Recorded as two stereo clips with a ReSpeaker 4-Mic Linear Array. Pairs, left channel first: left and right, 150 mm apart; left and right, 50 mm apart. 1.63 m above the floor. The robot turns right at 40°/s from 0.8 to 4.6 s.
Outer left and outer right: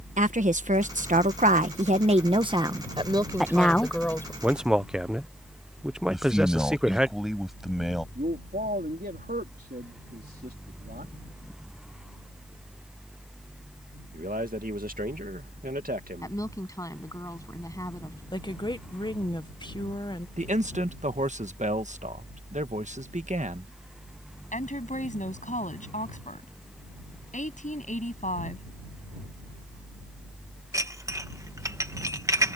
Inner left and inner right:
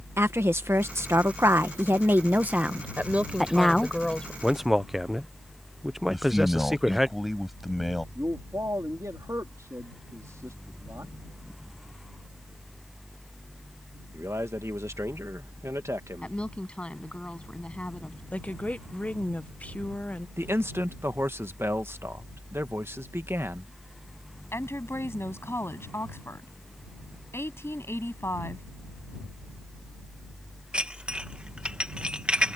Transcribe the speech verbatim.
After his first startled cry, he had made no sound. At milking but time, now, the girls... One small cabinet, which might the possess a secret head. Equally with the male. You'll fall and get hurt, said his sister Dot. Realized that he was a stranger and attacked him. At milking time, the girls were in the habit of... Like a great ring of pure and... The instant the horses' bells stopped, their voices began. Enter Brasenose College, Oxford. eighteen eighty-five.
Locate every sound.
0.2 s a woman speaking: 105° right; by 4.0 s 20° left
3.0 s a woman speaking: 35° right; by 4.3 s 20° left
4.4 s a man speaking: 10° right (ahead or behind); by 7.1 s 5° right (ahead or behind)
6.1 s a man speaking: centre (ahead or behind)
8.2 s a man speaking: 85° right
14.1 s a man speaking: 70° right (ahead or behind)
16.2 s a woman speaking: 20° left (ahead or behind)
18.3 s a woman speaking: 30° left (ahead or behind)
20.4 s a man speaking: 55° right (ahead or behind)
24.5 s a woman speaking: 55° left (ahead or behind)
30.7 s dishes clattering: 20° right (ahead or behind)